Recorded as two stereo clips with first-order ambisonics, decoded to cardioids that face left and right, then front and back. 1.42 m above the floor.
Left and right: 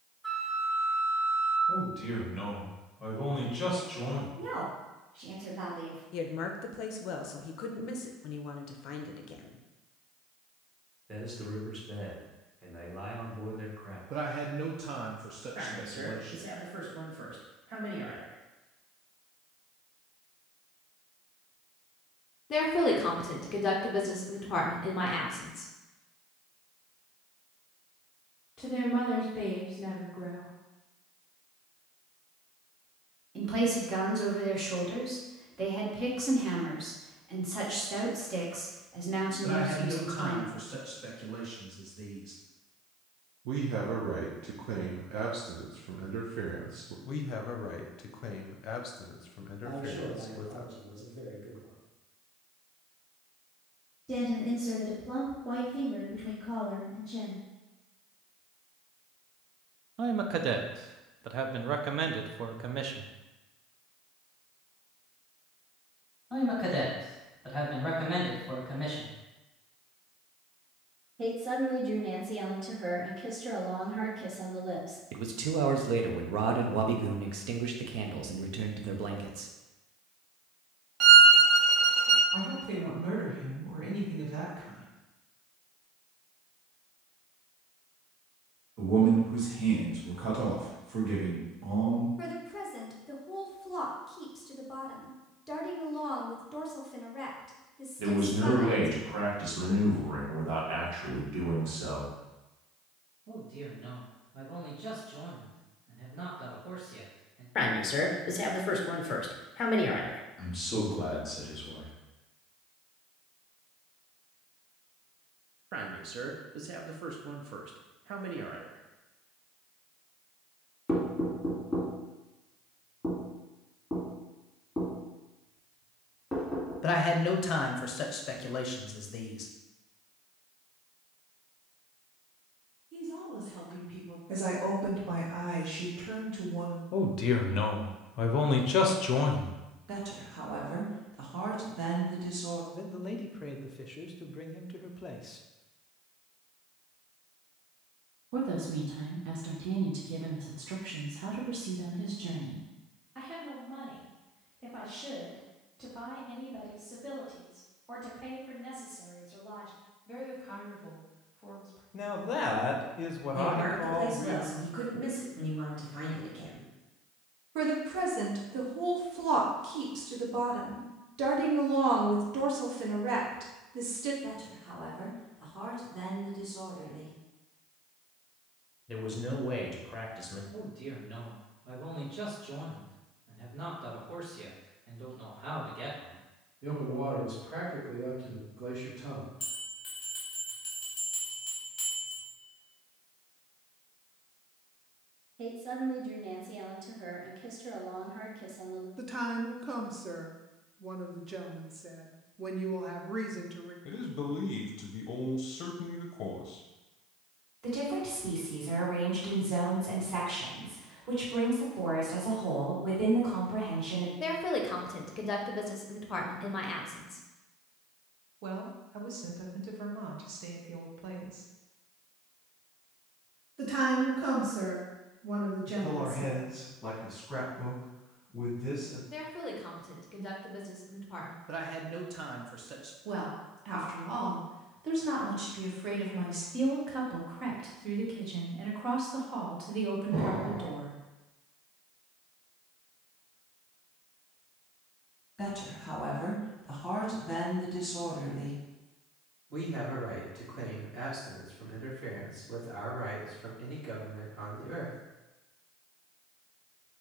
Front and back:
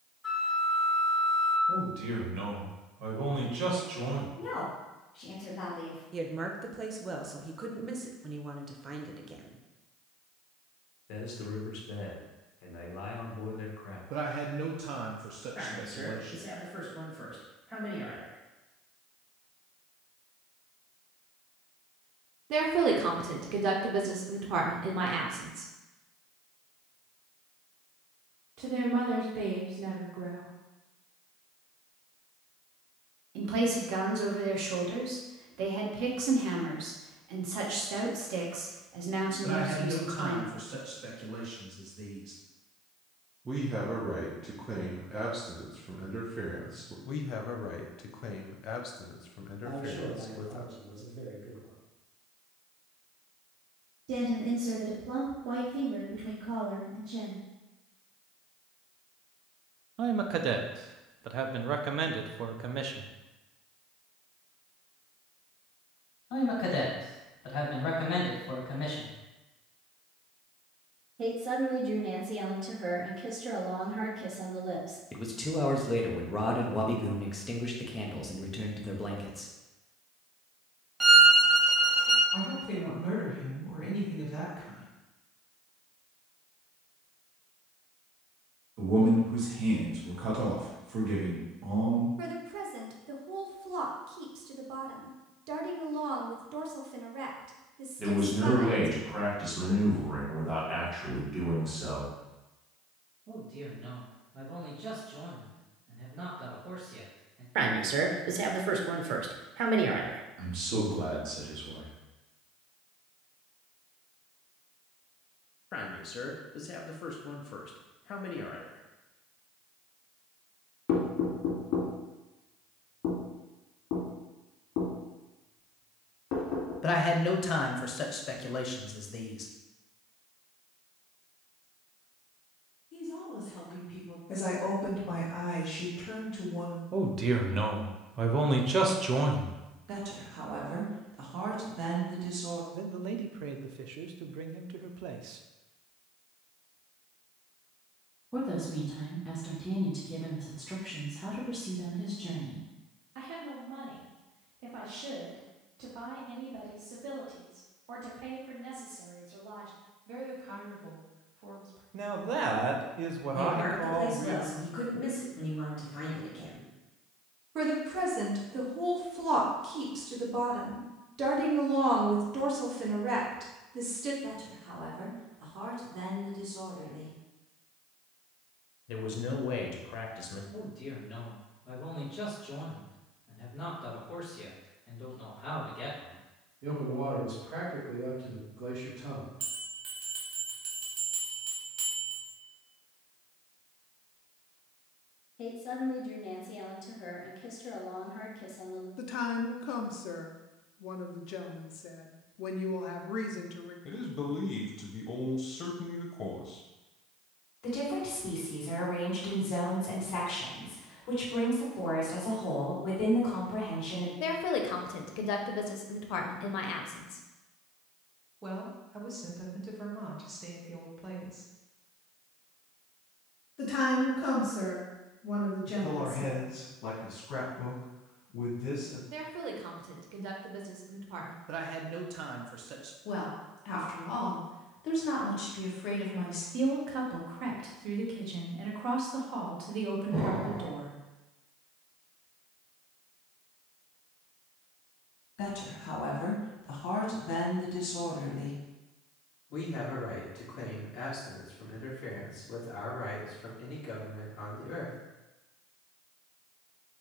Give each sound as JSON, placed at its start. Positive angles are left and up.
{"t": 0.2, "sound": "a flute", "azimuth_deg": -40, "distance_m": 0.9}
{"t": 1.7, "sound": "a man speaking", "azimuth_deg": 170, "distance_m": 1.7}
{"t": 4.4, "sound": "a woman speaking", "azimuth_deg": -50, "distance_m": 1.0}
{"t": 6.1, "sound": "a woman speaking", "azimuth_deg": 115, "distance_m": 0.5}
{"t": 11.1, "sound": "a man speaking", "azimuth_deg": -15, "distance_m": 1.3}
{"t": 14.1, "sound": "a man speaking", "azimuth_deg": -145, "distance_m": 0.5}
{"t": 15.6, "sound": "a man speaking", "azimuth_deg": -100, "distance_m": 1.8}
{"t": 22.5, "sound": "a woman speaking", "azimuth_deg": 145, "distance_m": 0.6}
{"t": 28.6, "sound": "a woman speaking", "azimuth_deg": 170, "distance_m": 0.9}
{"t": 33.4, "sound": "a woman speaking", "azimuth_deg": -155, "distance_m": 1.1}
{"t": 39.4, "sound": "a man speaking", "azimuth_deg": -140, "distance_m": 1.7}
{"t": 43.5, "sound": "a man speaking", "azimuth_deg": -105, "distance_m": 0.7}
{"t": 47.0, "sound": "a man speaking", "azimuth_deg": 45, "distance_m": 0.6}
{"t": 49.6, "sound": "a man speaking", "azimuth_deg": -120, "distance_m": 1.8}
{"t": 54.1, "sound": "a woman speaking", "azimuth_deg": -170, "distance_m": 1.2}
{"t": 60.0, "sound": "a man speaking", "azimuth_deg": -135, "distance_m": 0.5}
{"t": 66.3, "sound": "a man speaking", "azimuth_deg": -5, "distance_m": 2.0}
{"t": 71.2, "sound": "a woman speaking", "azimuth_deg": -130, "distance_m": 1.6}
{"t": 75.1, "sound": "a man speaking", "azimuth_deg": -80, "distance_m": 0.8}
{"t": 81.0, "sound": "a violin", "azimuth_deg": -105, "distance_m": 0.6}
{"t": 82.3, "sound": "a woman speaking", "azimuth_deg": -65, "distance_m": 2.0}
{"t": 88.8, "sound": "a man speaking", "azimuth_deg": -135, "distance_m": 1.6}
{"t": 92.2, "sound": "a woman speaking", "azimuth_deg": 170, "distance_m": 1.0}
{"t": 98.0, "sound": "a man speaking", "azimuth_deg": -105, "distance_m": 1.7}
{"t": 103.3, "sound": "a man speaking", "azimuth_deg": -130, "distance_m": 1.4}
{"t": 107.5, "sound": "a man speaking", "azimuth_deg": 150, "distance_m": 0.7}
{"t": 110.4, "sound": "a man speaking", "azimuth_deg": 160, "distance_m": 2.0}
{"t": 115.7, "sound": "a man speaking", "azimuth_deg": -50, "distance_m": 0.6}
{"t": 120.9, "sound": "knocking", "azimuth_deg": 5, "distance_m": 1.7}
{"t": 126.8, "sound": "a man speaking", "azimuth_deg": 50, "distance_m": 0.6}
{"t": 132.9, "sound": "a woman speaking", "azimuth_deg": -40, "distance_m": 1.4}
{"t": 134.3, "sound": "a woman speaking", "azimuth_deg": -50, "distance_m": 1.2}
{"t": 136.9, "sound": "a man speaking", "azimuth_deg": 120, "distance_m": 0.6}
{"t": 139.9, "sound": "a woman speaking", "azimuth_deg": -135, "distance_m": 1.3}
{"t": 142.7, "sound": "a man speaking", "azimuth_deg": 160, "distance_m": 0.5}
{"t": 148.3, "sound": "a woman speaking", "azimuth_deg": -95, "distance_m": 0.8}
{"t": 153.2, "sound": "a woman speaking", "azimuth_deg": -165, "distance_m": 1.0}
{"t": 160.1, "sound": "a woman speaking", "azimuth_deg": 165, "distance_m": 1.8}
{"t": 161.9, "sound": "a man speaking", "azimuth_deg": 145, "distance_m": 0.7}
{"t": 163.3, "sound": "a woman speaking", "azimuth_deg": -40, "distance_m": 1.6}
{"t": 167.6, "sound": "a woman speaking", "azimuth_deg": -125, "distance_m": 1.0}
{"t": 174.2, "sound": "a woman speaking", "azimuth_deg": -170, "distance_m": 2.5}
{"t": 178.9, "sound": "a man speaking", "azimuth_deg": 10, "distance_m": 0.9}
{"t": 180.5, "sound": "a man speaking", "azimuth_deg": -70, "distance_m": 1.5}
{"t": 186.6, "sound": "a man speaking", "azimuth_deg": -160, "distance_m": 2.5}
{"t": 189.4, "sound": "a bell", "azimuth_deg": 160, "distance_m": 1.6}
{"t": 195.4, "sound": "a woman speaking", "azimuth_deg": -45, "distance_m": 0.9}
{"t": 199.0, "sound": "a woman speaking", "azimuth_deg": -20, "distance_m": 0.6}
{"t": 203.8, "sound": "a man speaking", "azimuth_deg": 55, "distance_m": 0.6}
{"t": 207.6, "sound": "a woman speaking", "azimuth_deg": -35, "distance_m": 2.0}
{"t": 214.2, "sound": "a woman speaking", "azimuth_deg": 25, "distance_m": 0.7}
{"t": 218.4, "sound": "a woman speaking", "azimuth_deg": -105, "distance_m": 1.0}
{"t": 223.6, "sound": "a woman speaking", "azimuth_deg": -45, "distance_m": 1.8}
{"t": 225.7, "sound": "a man speaking", "azimuth_deg": 15, "distance_m": 1.3}
{"t": 229.1, "sound": "a woman speaking", "azimuth_deg": 160, "distance_m": 1.0}
{"t": 231.5, "sound": "a man speaking", "azimuth_deg": -145, "distance_m": 0.6}
{"t": 233.1, "sound": "a woman speaking", "azimuth_deg": -35, "distance_m": 1.5}
{"t": 236.5, "sound": "a woman speaking", "azimuth_deg": -145, "distance_m": 1.2}
{"t": 240.1, "sound": "an explosion", "azimuth_deg": -90, "distance_m": 1.8}
{"t": 245.4, "sound": "a woman speaking", "azimuth_deg": 5, "distance_m": 1.5}
{"t": 249.5, "sound": "a man speaking", "azimuth_deg": -30, "distance_m": 1.7}